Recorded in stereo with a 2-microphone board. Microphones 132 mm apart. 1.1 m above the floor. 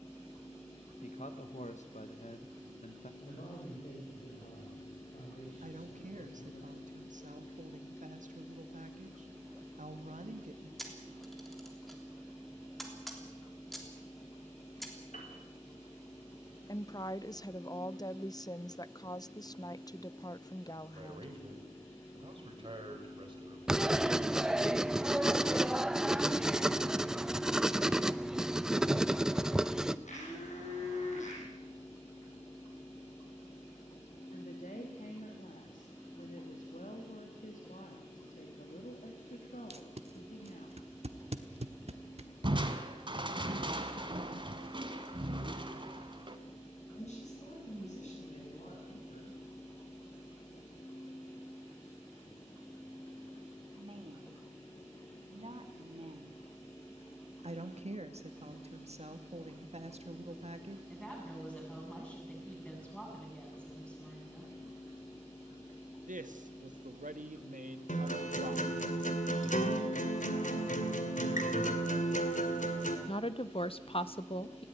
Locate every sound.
1.0 s a man speaking: 65° left (ahead or behind), 1.2 m
3.2 s a man speaking: 75° left (ahead or behind), 5.5 m
5.6 s a woman speaking: 75° right (ahead or behind), 1.9 m
10.8 s a camera shutter: centre (ahead or behind), 3 m
15.1 s a piano: 80° left, 4 m
16.7 s a woman speaking: 30° left (ahead or behind), 0.5 m
20.9 s a man speaking: 40° right (ahead or behind), 4.5 m
23.7 s writing: 5° right (ahead or behind), 0.6 m
30.1 s a blender: 65° left (ahead or behind), 7 m
34.3 s a woman speaking: 75° left (ahead or behind), 2.5 m
39.7 s tape being pulled: 50° right (ahead or behind), 1.3 m
42.4 s crushing: 40° right (ahead or behind), 1.5 m
46.9 s a woman speaking: 60° left (ahead or behind), 10 m
53.8 s a woman speaking: 50° right (ahead or behind), 3 m
57.4 s a woman speaking: 55° right (ahead or behind), 2 m
60.9 s a woman speaking: 10° left (ahead or behind), 8.5 m
66.0 s a man speaking: 80° right, 1.4 m
67.9 s a guitar: 75° left (ahead or behind), 2.5 m
73.1 s a woman speaking: 45° left (ahead or behind), 0.9 m